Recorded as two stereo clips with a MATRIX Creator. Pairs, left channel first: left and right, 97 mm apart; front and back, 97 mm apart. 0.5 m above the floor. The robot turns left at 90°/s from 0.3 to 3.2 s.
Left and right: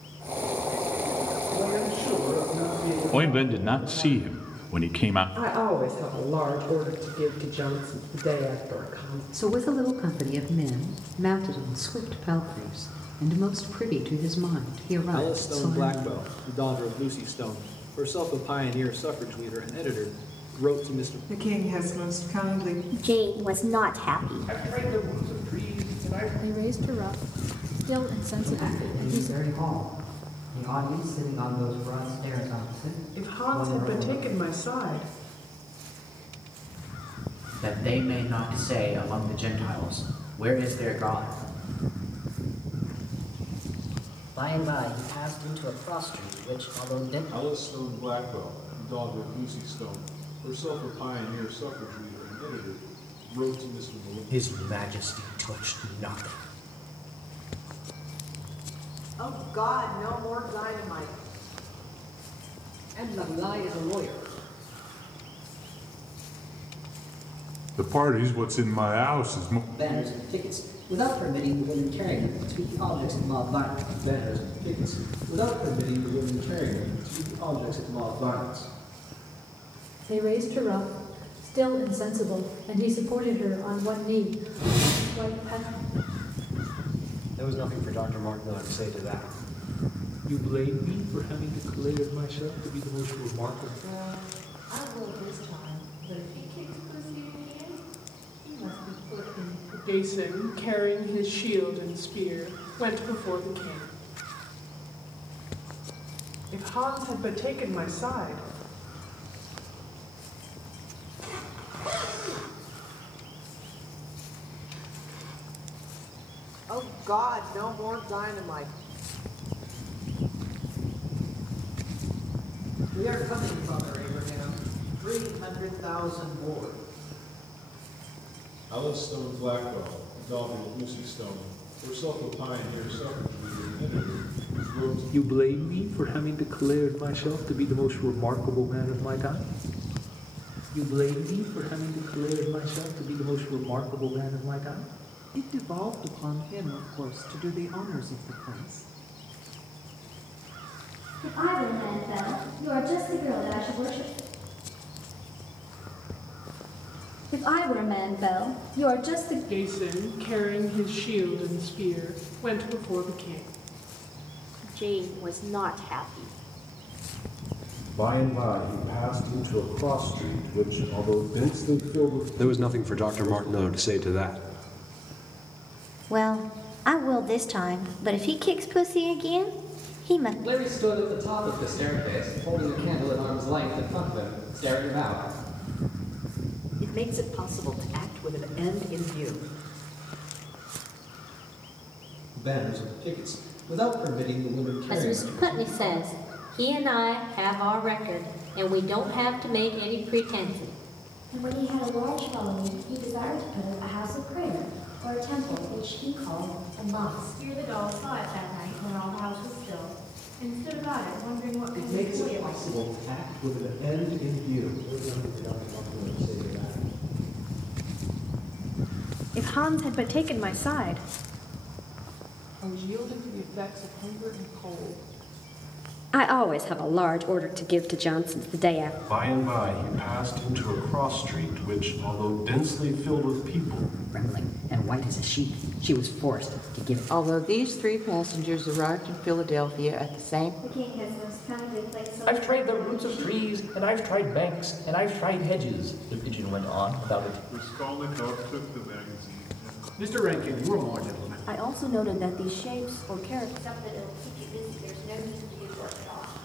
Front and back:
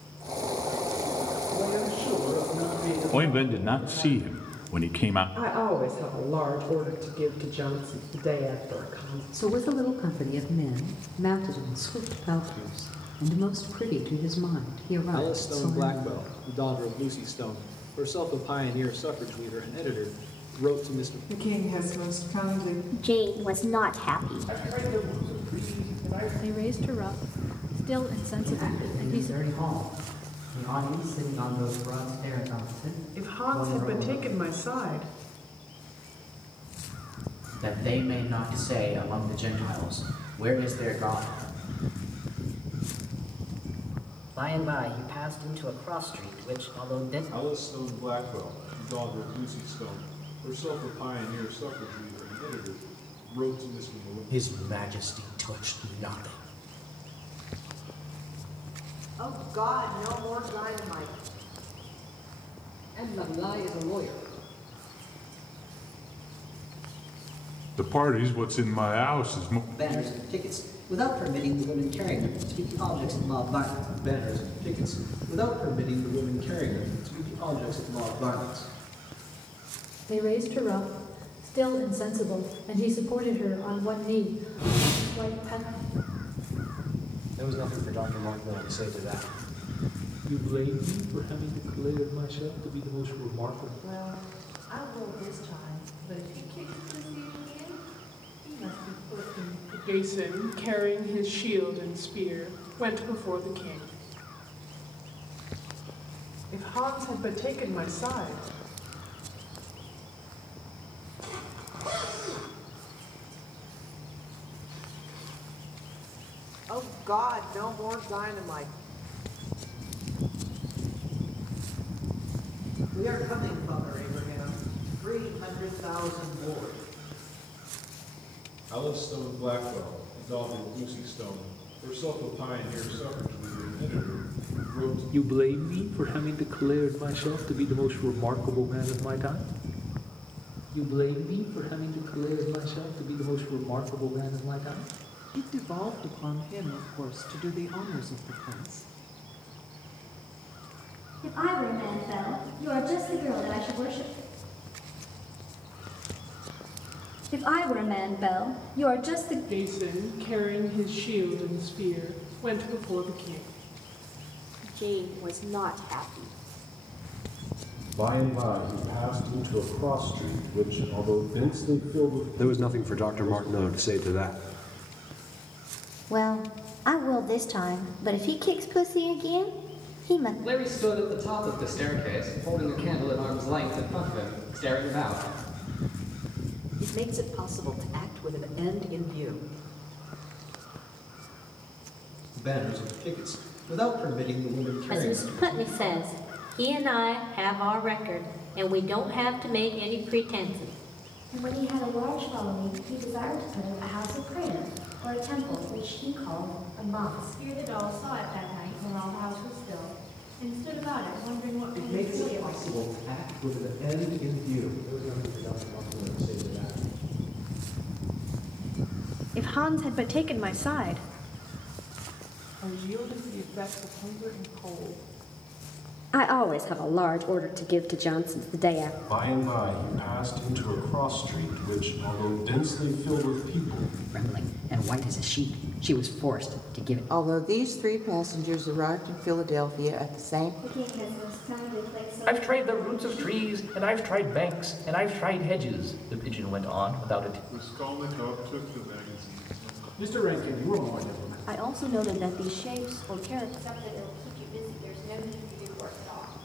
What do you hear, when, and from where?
1.5 s a man speaking: 50° left, 8 m; by 4.1 s 100° right, 8 m
3.1 s a man speaking: 35° left, 0.7 m; by 5.2 s 25° left, 0.7 m
5.3 s a woman speaking: 135° right, 1.9 m
9.3 s a woman speaking: 10° right, 1.1 m
15.1 s a man speaking: 35° left, 1.3 m
21.3 s a woman speaking: 35° right, 3.5 m
22.9 s a woman speaking: 55° right, 0.9 m
24.5 s a man speaking: straight behind, 7.5 m
26.4 s a woman speaking: 70° right, 0.8 m
28.3 s a man speaking: 130° right, 8 m
33.1 s a woman speaking: 120° left, 3 m
37.6 s a man speaking: 160° right, 4 m
44.4 s a man speaking: 115° left, 2 m
47.3 s a man speaking: 130° right, 3.5 m
54.3 s a man speaking: 150° right, 1.9 m
59.2 s a woman speaking: 155° left, 6 m
63.0 s a man speaking: 35° right, 2 m
67.8 s a man speaking: 65° right, 1.0 m
69.7 s a man speaking: 95° right, 5 m
74.0 s a man speaking: 90° right, 5.5 m
80.1 s a woman speaking: 55° right, 2.0 m
84.6 s a whoosh: 65° right, 4 m
87.4 s a man speaking: 160° left, 3 m
90.3 s a man speaking: 175° right, 3.5 m
93.8 s a woman speaking: 90° right, 8.5 m
99.9 s a woman speaking: 135° left, 2 m
106.5 s a woman speaking: 55° right, 3.5 m
111.2 s a zipper: 160° right, 1.9 m
116.7 s a woman speaking: 130° right, 1.3 m
122.9 s a man speaking: 135° right, 8 m
128.7 s a man speaking: 105° right, 7 m
135.1 s a man speaking: 130° left, 1.1 m
140.7 s a man speaking: 35° right, 3 m
145.3 s a woman speaking: 70° right, 1.0 m
151.2 s a woman speaking: 100° right, 4 m
157.3 s a woman speaking: 80° left, 1.1 m
159.5 s a woman speaking: 175° left, 4.5 m
164.6 s a woman speaking: 160° right, 1.0 m
168.0 s a man speaking: 135° left, 6 m
172.4 s a man speaking: straight ahead, 0.8 m
176.1 s a woman speaking: 5° right, 0.9 m
180.4 s a man speaking: 85° right, 3.5 m
186.8 s a man speaking: 155° left, 1.9 m
192.3 s a man speaking: 95° right, 5.5 m
194.9 s a woman speaking: 120° right, 1.6 m
201.3 s a woman speaking: 105° right, 7 m
207.4 s a woman speaking: 155° right, 8.5 m
211.8 s a man speaking: 120° right, 5 m
214.8 s a man speaking: 95° right, 9 m
219.3 s a woman speaking: 125° left, 0.7 m
222.6 s a woman speaking: 65° right, 3 m
226.1 s a woman speaking: 5° left, 0.8 m
229.1 s a man speaking: 20° right, 3 m
234.1 s a man speaking: 105° left, 0.9 m
237.1 s a woman speaking: 160° left, 0.8 m
240.6 s a woman speaking: 165° right, 6 m
242.3 s a man speaking: 105° left, 1.8 m
247.5 s a man speaking: 160° left, 5 m
250.0 s a man speaking: 20° right, 4 m
251.5 s a woman speaking: 125° left, 1.2 m
253.6 s a woman speaking: 155° right, 8.5 m